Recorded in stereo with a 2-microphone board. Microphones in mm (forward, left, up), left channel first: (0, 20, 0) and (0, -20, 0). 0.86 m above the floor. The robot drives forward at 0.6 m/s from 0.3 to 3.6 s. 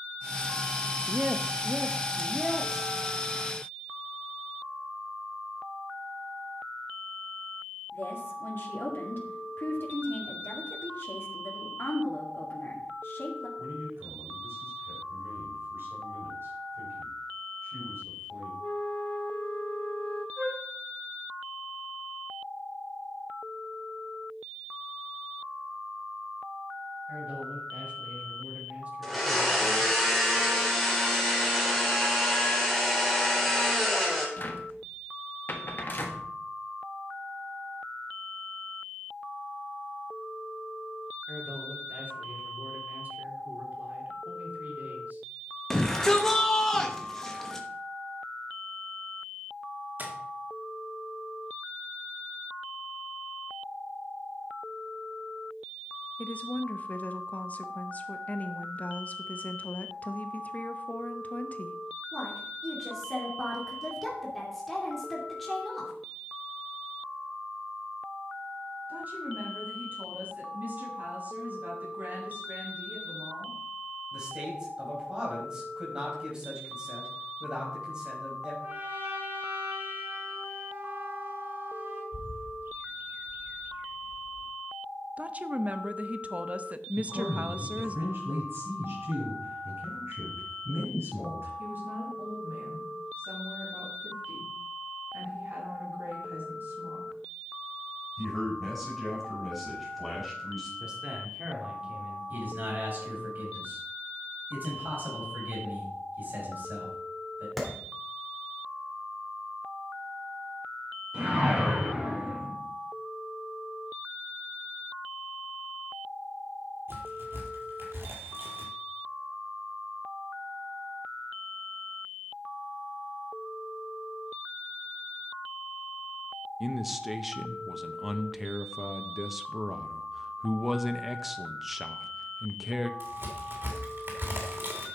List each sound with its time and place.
1.1 s a man speaking: 30° right (ahead or behind), 0.7 m; by 2.9 s 10° right (ahead or behind), 1.6 m
7.9 s a woman speaking: 60° left (ahead or behind), 2 m
13.6 s a man speaking: 70° right (ahead or behind), 4.5 m
18.6 s a flute: 35° left (ahead or behind), 0.7 m
20.4 s a flute: 5° right (ahead or behind), 5 m
27.1 s a man speaking: 40° right (ahead or behind), 6 m
29.0 s a blender: centre (ahead or behind), 3.5 m
34.4 s a cupboard door: 55° left (ahead or behind), 1.4 m
41.3 s a man speaking: 50° right (ahead or behind), 3 m
45.7 s a shout: 5° left (ahead or behind), 1.1 m
50.0 s tapping: 55° right (ahead or behind), 2.5 m
56.2 s a woman speaking: 40° left (ahead or behind), 0.8 m
62.1 s a woman speaking: centre (ahead or behind), 2.5 m
68.9 s a woman speaking: 45° right (ahead or behind), 6 m
74.1 s a man speaking: 25° right (ahead or behind), 4 m
78.6 s a trumpet: 60° right (ahead or behind), 3 m
82.1 s a bird: 70° right (ahead or behind), 1.4 m
85.2 s a woman speaking: 35° right (ahead or behind), 0.6 m
87.0 s a man speaking: 85° right, 5.5 m
91.6 s a woman speaking: 60° right (ahead or behind), 6 m
98.2 s a man speaking: centre (ahead or behind), 5 m
100.8 s a man speaking: 25° right (ahead or behind), 2 m
102.3 s a man speaking: 50° right (ahead or behind), 5.5 m
107.6 s a clap: centre (ahead or behind), 2.5 m
111.1 s a whoosh: 30° right (ahead or behind), 4 m
116.9 s a crack: 70° right (ahead or behind), 4.5 m
126.6 s a man speaking: 5° right (ahead or behind), 0.8 m
133.0 s a crack: 70° right (ahead or behind), 2 m